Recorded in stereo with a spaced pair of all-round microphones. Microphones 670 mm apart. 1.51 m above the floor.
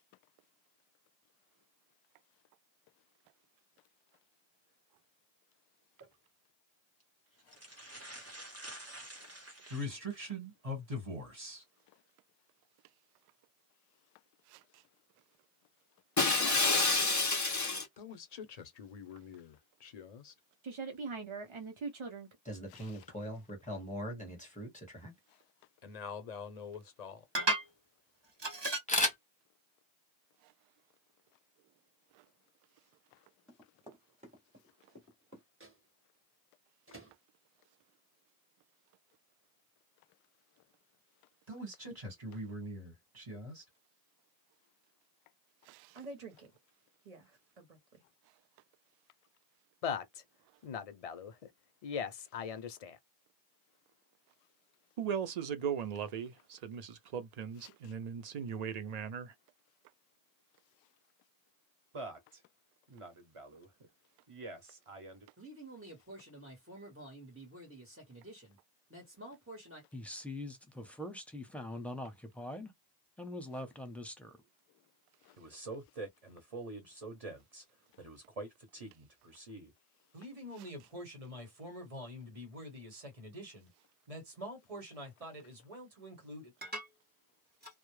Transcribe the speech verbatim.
The restriction of divorce. That was Chichester we were near, she asked. She shut it behind her, and the two children... Does the pain of toil repel more than its fruits attract? And now thou knowest all. That was Chichester we were near, she asked. Are they drinking? He asked abruptly. But, nodded Baloo, yes, I understand. Who else is a-goin', lovey? Said Missus Clubpins in an insinuating manner. But, nodded Baloo, yes, I understand. Leaving only a portion of my former volume to be worthy of second edition, that small portion I... He seized the first he found unoccupied, and was left undisturbed. It was so thick and the foliage so dense that it was quite fatiguing to proceed. Leaving only a portion of my former volume to be worthy of second edition, that small portion I thought it as well to include...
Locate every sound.
6.0 s crumpling: 25° right (ahead or behind), 0.8 m
9.7 s a man speaking: 60° right (ahead or behind), 1.4 m
16.2 s breaking glass: 30° left (ahead or behind), 0.6 m
18.0 s a man speaking: 70° left (ahead or behind), 0.7 m
20.6 s a woman speaking: 50° right (ahead or behind), 0.5 m
22.4 s a man speaking: 10° left (ahead or behind), 1.3 m
25.8 s a man speaking: 75° left (ahead or behind), 0.7 m
27.4 s dishes clattering: 40° right (ahead or behind), 0.9 m
28.9 s a camera shutter: 10° left (ahead or behind), 0.7 m
33.5 s running footsteps: centre (ahead or behind), 1.9 m; by 35.4 s 30° right (ahead or behind), 1.7 m
35.6 s a microwave: 20° right (ahead or behind), 0.7 m
41.5 s a man speaking: 60° right (ahead or behind), 1.3 m
46.0 s a woman speaking: 70° right (ahead or behind), 0.9 m
49.8 s a man speaking: 65° left (ahead or behind), 0.5 m
55.0 s a man speaking: 75° right (ahead or behind), 0.6 m
61.9 s a man speaking: 50° right (ahead or behind), 0.8 m
65.4 s a man speaking: 20° right (ahead or behind), 1.0 m
69.9 s a man speaking: centre (ahead or behind), 0.6 m
75.4 s a man speaking: 60° right (ahead or behind), 0.8 m
80.1 s a man speaking: 60° right (ahead or behind), 1.1 m
86.6 s dishes clattering: 15° right (ahead or behind), 0.9 m